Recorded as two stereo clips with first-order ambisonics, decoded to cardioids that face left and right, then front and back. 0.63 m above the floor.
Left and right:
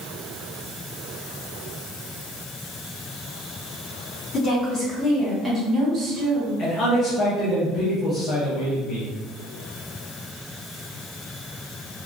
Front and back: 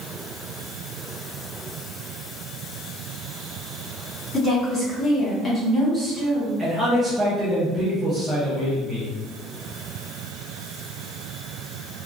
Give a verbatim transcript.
The deck was clear, and no stir. An unexpected and pitiful sight awaited me.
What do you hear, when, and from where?
4.3 s a woman speaking: 65° left, 1.5 m; by 6.5 s 85° right, 1.3 m
6.6 s a man speaking: 110° left, 0.7 m